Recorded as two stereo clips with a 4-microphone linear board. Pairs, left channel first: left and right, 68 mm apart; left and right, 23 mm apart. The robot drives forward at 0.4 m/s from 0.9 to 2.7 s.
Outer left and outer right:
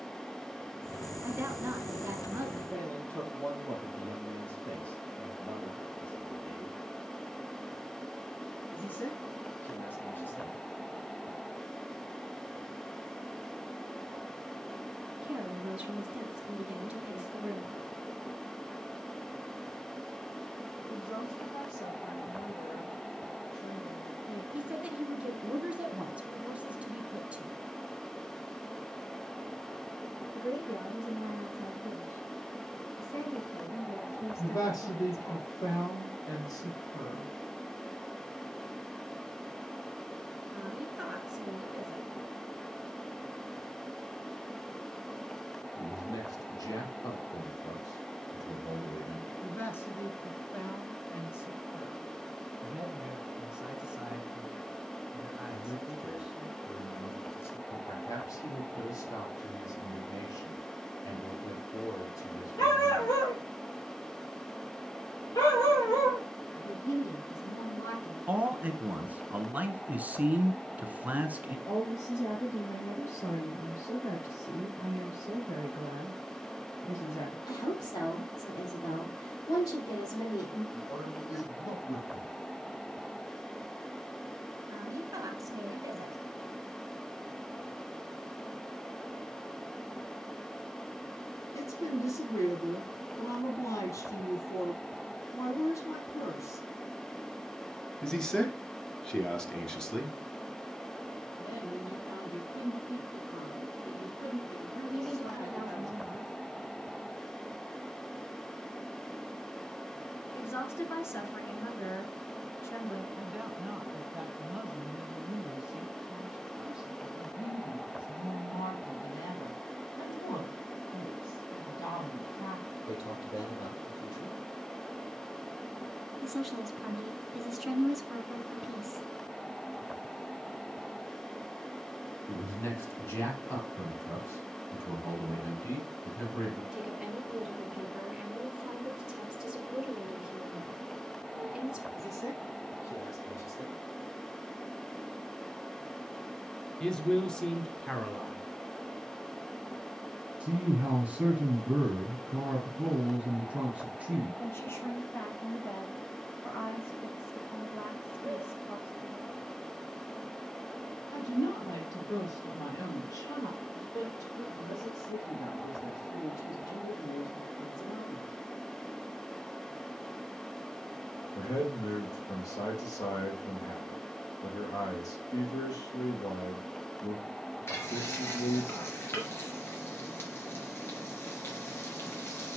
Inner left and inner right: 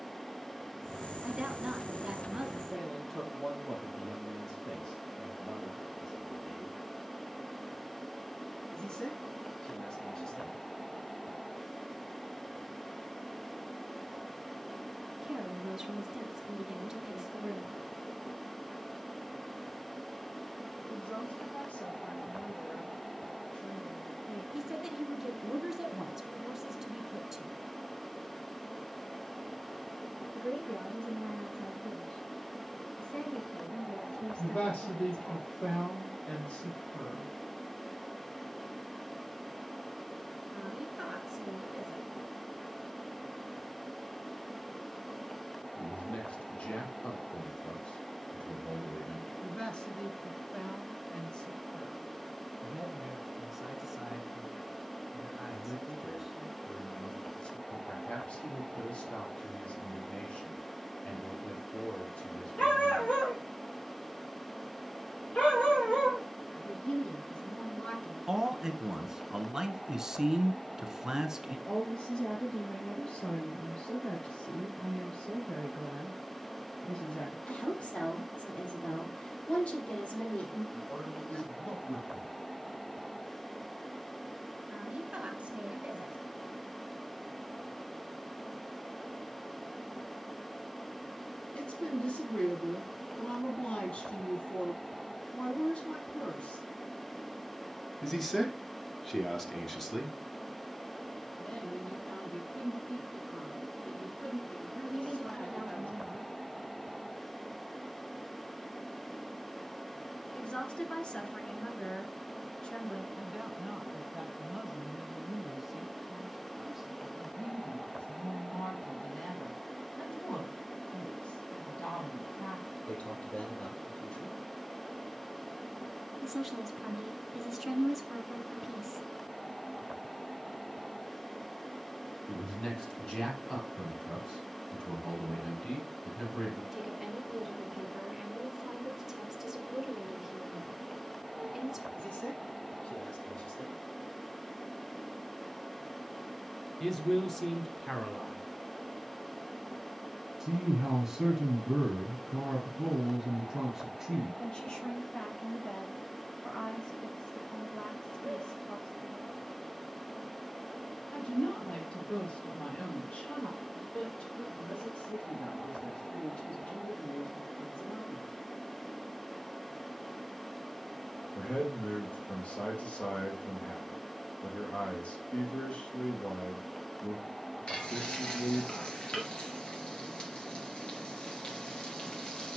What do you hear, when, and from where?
1.2 s a woman speaking: 35° right (ahead or behind), 1.8 m
2.7 s a man speaking: 25° left (ahead or behind), 2.5 m
8.7 s a man speaking: 30° left (ahead or behind), 2 m
15.2 s a woman speaking: 15° right (ahead or behind), 2 m
20.9 s a woman speaking: 70° left (ahead or behind), 3.5 m
24.5 s a woman speaking: 15° right (ahead or behind), 1.1 m
30.4 s a woman speaking: 45° left (ahead or behind), 2 m
34.4 s a man speaking: 60° left (ahead or behind), 3.5 m
40.5 s a woman speaking: 10° right (ahead or behind), 1.2 m
45.8 s a man speaking: 65° left (ahead or behind), 3 m
49.4 s a man speaking: 35° left (ahead or behind), 1.5 m
52.6 s a man speaking: 10° right (ahead or behind), 1.3 m
55.5 s a man speaking: 40° left (ahead or behind), 1.8 m
57.7 s a man speaking: 55° left (ahead or behind), 3 m
62.6 s a dog barking: 75° left (ahead or behind), 4 m
66.5 s a woman speaking: 45° left (ahead or behind), 1.8 m
68.3 s a man speaking: 25° right (ahead or behind), 1.1 m
71.7 s a woman speaking: 40° left (ahead or behind), 2.5 m
77.5 s a woman speaking: 70° left (ahead or behind), 4 m
80.7 s a man speaking: 60° left (ahead or behind), 4.5 m
84.7 s a woman speaking: 55° right (ahead or behind), 2 m
91.5 s a woman speaking: 50° left (ahead or behind), 4 m
98.0 s a man speaking: 10° left (ahead or behind), 2.0 m
101.4 s a woman speaking: 65° left (ahead or behind), 4 m
104.9 s a woman speaking: centre (ahead or behind), 1.2 m
110.3 s a woman speaking: 40° left (ahead or behind), 1.3 m
113.2 s a woman speaking: 10° right (ahead or behind), 1.1 m
117.0 s a woman speaking: 75° left (ahead or behind), 4 m
122.9 s a man speaking: 70° left (ahead or behind), 3.5 m
126.2 s a woman speaking: centre (ahead or behind), 1.2 m
132.3 s a man speaking: 35° left (ahead or behind), 3.5 m
136.7 s a woman speaking: 10° right (ahead or behind), 2.5 m
141.9 s a man speaking: 55° left (ahead or behind), 3.5 m
146.8 s a man speaking: 10° left (ahead or behind), 1.6 m
150.4 s a man speaking: 20° right (ahead or behind), 2.5 m
154.4 s a woman speaking: 35° left (ahead or behind), 2.5 m
158.2 s a man speaking: 10° left (ahead or behind), 2.5 m
161.1 s a woman speaking: 60° left (ahead or behind), 3 m
164.4 s a man speaking: 60° left (ahead or behind), 4 m
171.3 s a man speaking: 65° left (ahead or behind), 3.5 m
177.7 s frying: 40° left (ahead or behind), 2.5 m